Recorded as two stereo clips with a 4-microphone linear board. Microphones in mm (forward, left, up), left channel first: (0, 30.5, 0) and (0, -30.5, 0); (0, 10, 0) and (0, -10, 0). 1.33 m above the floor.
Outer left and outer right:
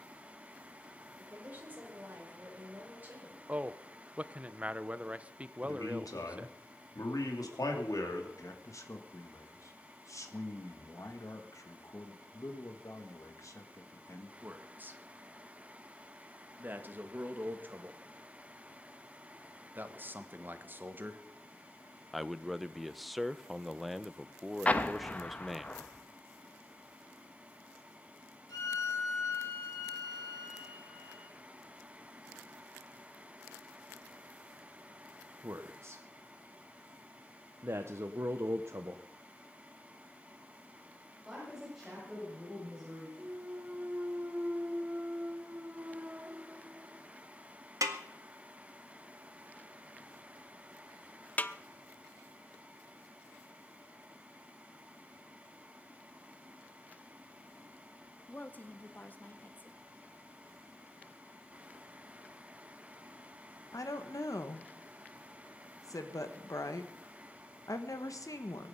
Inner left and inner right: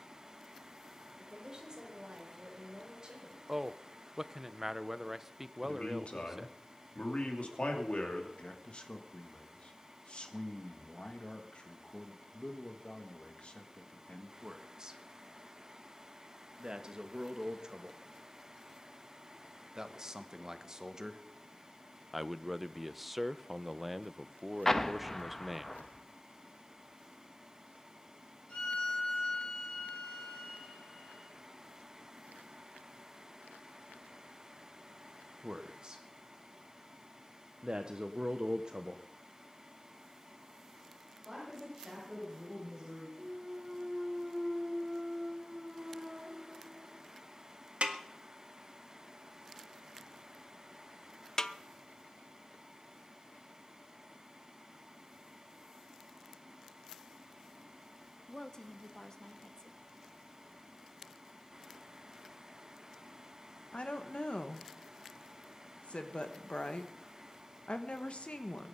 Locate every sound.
1.2 s a woman speaking: 30° right (ahead or behind), 4.5 m
3.5 s a man speaking: 25° right (ahead or behind), 0.6 m
5.6 s a man speaking: 85° left, 3 m
8.4 s a man speaking: 60° left (ahead or behind), 1.8 m
14.4 s a man speaking: 30° right (ahead or behind), 1.5 m
19.8 s a man speaking: 35° right (ahead or behind), 1.4 m
22.1 s a man speaking: centre (ahead or behind), 0.5 m
24.6 s an explosion: 25° left (ahead or behind), 0.9 m
28.5 s a violin: 85° left, 8.5 m
35.4 s a man speaking: 50° right (ahead or behind), 0.7 m
41.2 s a woman speaking: 5° right (ahead or behind), 6.5 m
43.2 s a clunk: 25° right (ahead or behind), 0.6 m
47.8 s a snare drum: 75° right (ahead or behind), 1.7 m
51.4 s a snare drum: 30° left (ahead or behind), 0.5 m
58.3 s a woman speaking: 30° left (ahead or behind), 1.6 m
63.7 s a woman speaking: 70° left (ahead or behind), 1.5 m